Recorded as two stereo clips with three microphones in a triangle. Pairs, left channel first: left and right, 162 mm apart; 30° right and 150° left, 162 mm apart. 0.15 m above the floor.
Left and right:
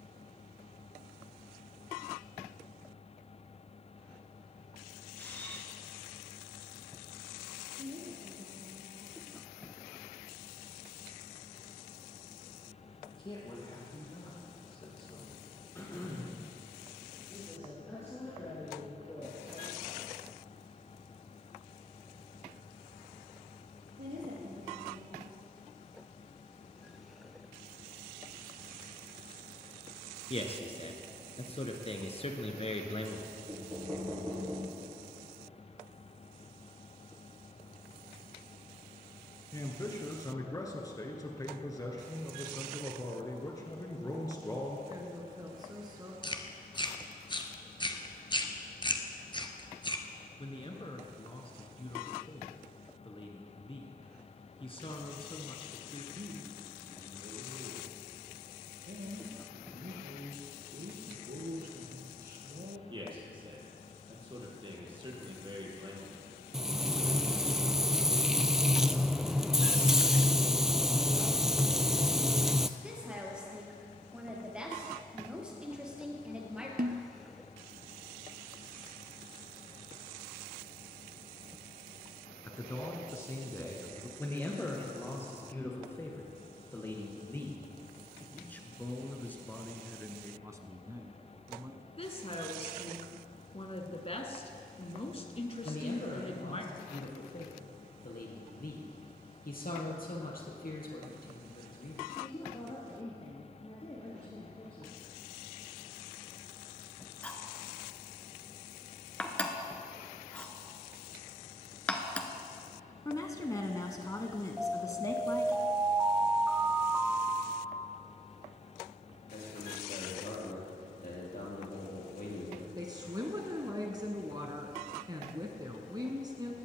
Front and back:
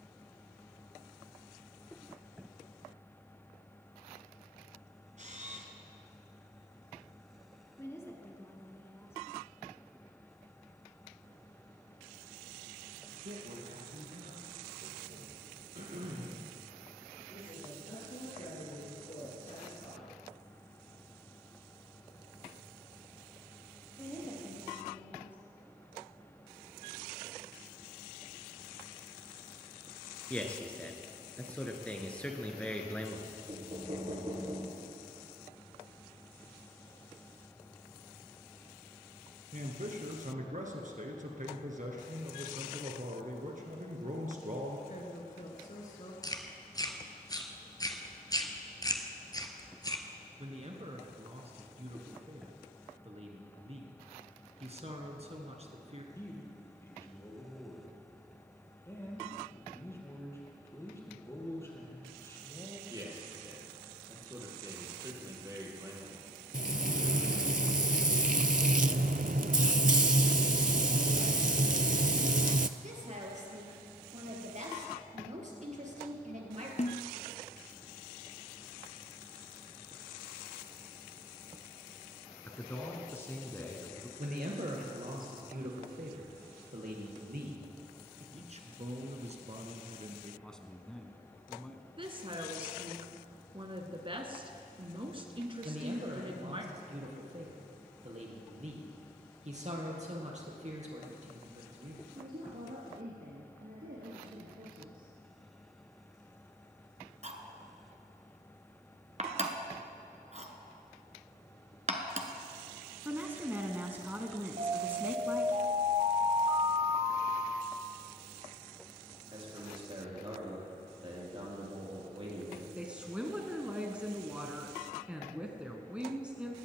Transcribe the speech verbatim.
Yes, she said. That sort of thing is certainly very blameless. Ambitious and aggressive states obtain possession of the central authority which, having grown strong, when the emperor had lost his beautiful queen, the Lady Li, he sorrowed so much that he refused and yes, that sort of thing is certainly very blameless. This, I always think, one of the best, most interesting, and admiring. At the dawn of the same day, when the emperor had lost his beautiful favorite, the Lady Li, each bone of his body had an impossible bend. This, I always think, one of the best, most interesting, and admiring. Beautiful favorite, the Lady Li, he sorrowed so much that fears were entertained for his reason. For Master Metamouse caught a glimpse of a snake-like. Swim with their legs in the water, and with their wings in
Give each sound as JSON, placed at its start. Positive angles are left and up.
{"t": 5.2, "sound": "a camera shutter", "azimuth_deg": 165, "distance_m": 1.5}
{"t": 7.8, "sound": "a woman speaking", "azimuth_deg": -100, "distance_m": 1.9}
{"t": 13.1, "sound": "a man speaking", "azimuth_deg": 145, "distance_m": 4.5}
{"t": 15.8, "sound": "throat clearing", "azimuth_deg": 160, "distance_m": 4.0}
{"t": 17.3, "sound": "a woman speaking", "azimuth_deg": 15, "distance_m": 6.5}
{"t": 24.0, "sound": "a woman speaking", "azimuth_deg": -105, "distance_m": 5.0}
{"t": 30.3, "sound": "a man speaking", "azimuth_deg": 50, "distance_m": 1.7}
{"t": 33.5, "sound": "knocking", "azimuth_deg": -160, "distance_m": 4.5}
{"t": 39.5, "sound": "a man speaking", "azimuth_deg": 150, "distance_m": 2.0}
{"t": 44.9, "sound": "a woman speaking", "azimuth_deg": -35, "distance_m": 2.0}
{"t": 46.2, "sound": "chewing", "azimuth_deg": 30, "distance_m": 1.1}
{"t": 50.4, "sound": "a man speaking", "azimuth_deg": 125, "distance_m": 2.0}
{"t": 56.1, "sound": "a man speaking", "azimuth_deg": -105, "distance_m": 3.5}
{"t": 62.9, "sound": "a man speaking", "azimuth_deg": -145, "distance_m": 3.5}
{"t": 66.5, "sound": "frying", "azimuth_deg": -175, "distance_m": 0.5}
{"t": 72.8, "sound": "a woman speaking", "azimuth_deg": -175, "distance_m": 3.0}
{"t": 76.8, "sound": "a snare drum", "azimuth_deg": -75, "distance_m": 0.8}
{"t": 82.4, "sound": "a man speaking", "azimuth_deg": 30, "distance_m": 1.4}
{"t": 84.2, "sound": "a man speaking", "azimuth_deg": 165, "distance_m": 3.0}
{"t": 88.3, "sound": "a man speaking", "azimuth_deg": 165, "distance_m": 1.4}
{"t": 90.4, "sound": "a man speaking", "azimuth_deg": -105, "distance_m": 1.1}
{"t": 92.0, "sound": "a woman speaking", "azimuth_deg": 115, "distance_m": 1.6}
{"t": 95.6, "sound": "a man speaking", "azimuth_deg": 110, "distance_m": 3.5}
{"t": 102.2, "sound": "a woman speaking", "azimuth_deg": 145, "distance_m": 2.5}
{"t": 107.2, "sound": "cutlery clinking", "azimuth_deg": 170, "distance_m": 1.2}
{"t": 113.0, "sound": "a woman speaking", "azimuth_deg": 95, "distance_m": 1.2}
{"t": 114.6, "sound": "an alarm", "azimuth_deg": -175, "distance_m": 3.5}
{"t": 119.3, "sound": "a man speaking", "azimuth_deg": 100, "distance_m": 4.5}
{"t": 122.8, "sound": "a woman speaking", "azimuth_deg": -130, "distance_m": 1.2}